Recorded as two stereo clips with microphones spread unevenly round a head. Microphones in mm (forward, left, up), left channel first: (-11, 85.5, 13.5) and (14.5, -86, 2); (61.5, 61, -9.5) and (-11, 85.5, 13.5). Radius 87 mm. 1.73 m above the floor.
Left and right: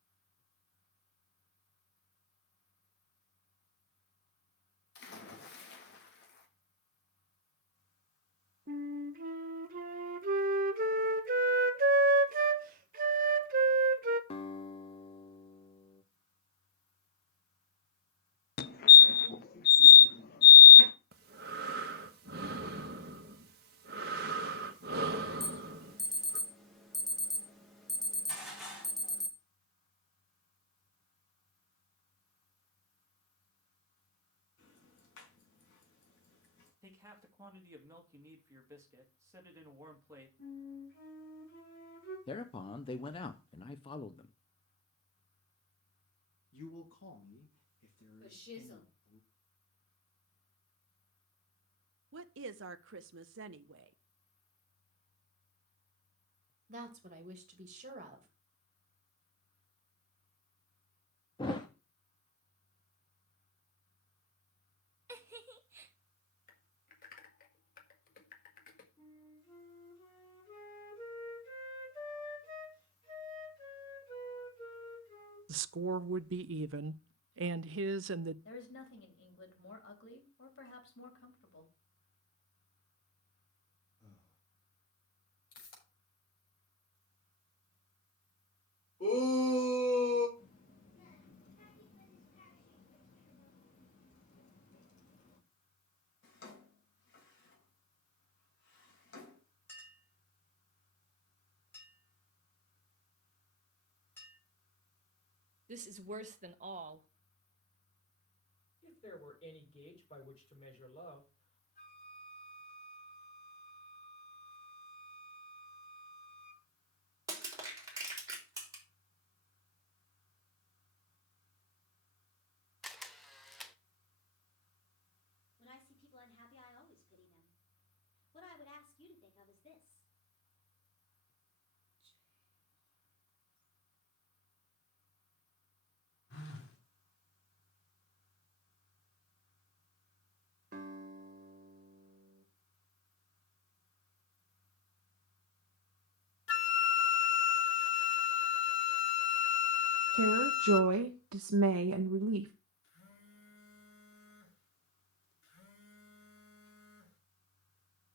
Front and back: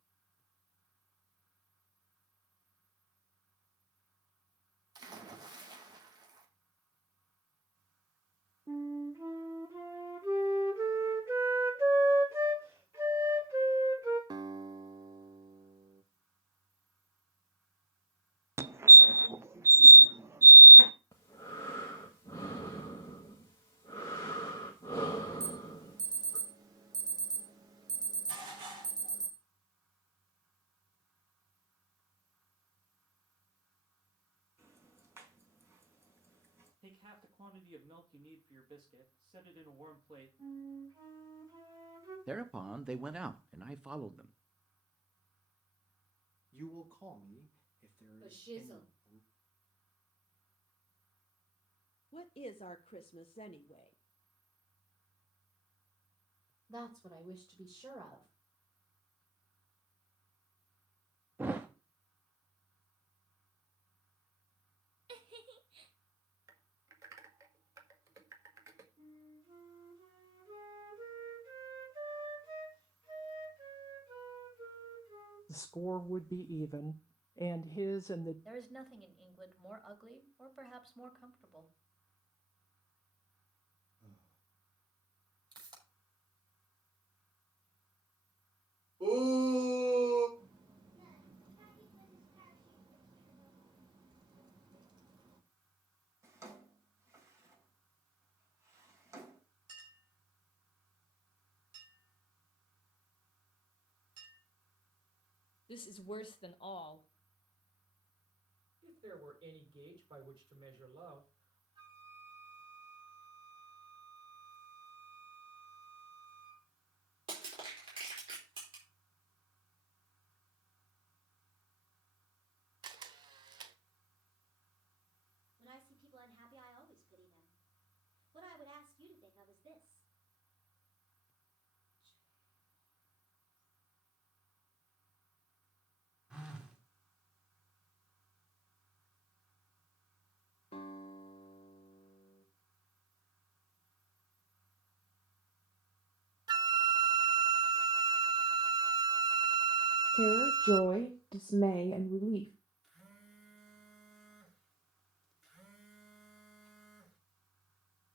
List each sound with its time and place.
5.0 s a splash: 130° left, 2.5 m
8.7 s a flute: 125° right, 0.8 m
14.3 s a guitar: 155° left, 0.7 m
18.6 s a fire alarm: 100° left, 0.8 m
21.1 s breathing: 95° right, 1.2 m
25.4 s an alarm: 175° right, 1.4 m
28.3 s dishes clattering: 170° right, 3 m
34.6 s ticking: 115° left, 4 m
36.8 s a man speaking: 155° right, 2.5 m
40.4 s a flute: 130° left, 4 m
42.3 s a man speaking: 125° left, 0.6 m
46.5 s a man speaking: 95° left, 2 m
48.2 s a woman speaking: 145° left, 5.5 m
52.1 s a woman speaking: 60° right, 0.6 m
56.7 s a woman speaking: 135° right, 2.5 m
61.4 s a thud: 145° left, 1.3 m
65.1 s a giggle: 160° right, 0.8 m
66.5 s typing on a keyboard: 135° left, 1.8 m
69.0 s a flute: 160° left, 4 m
75.5 s a woman speaking: 95° right, 0.5 m
78.5 s a woman speaking: 75° left, 3 m
84.0 s breathing: 170° left, 2.5 m
85.5 s a pop: 140° left, 6 m
89.0 s a shout: 145° left, 6 m
90.4 s a child speaking: 145° left, 3 m
96.2 s a drawer: 120° left, 4.5 m
99.7 s a clink: 175° left, 5 m
105.7 s a woman speaking: 40° right, 1.0 m
108.8 s a woman speaking: 160° left, 5.5 m
111.8 s a flute: 150° left, 6.5 m
117.3 s crushing: 155° right, 4 m
122.8 s a camera shutter: 175° right, 0.6 m
125.6 s a woman speaking: 160° left, 4 m
132.0 s whispering: 145° right, 4 m
136.3 s a phone buzzing: 95° left, 2.5 m
140.7 s a guitar: 35° right, 1.6 m
146.5 s a flute: 125° left, 0.8 m
150.1 s a woman speaking: 85° right, 0.8 m
152.8 s a phone buzzing: 75° left, 2.5 m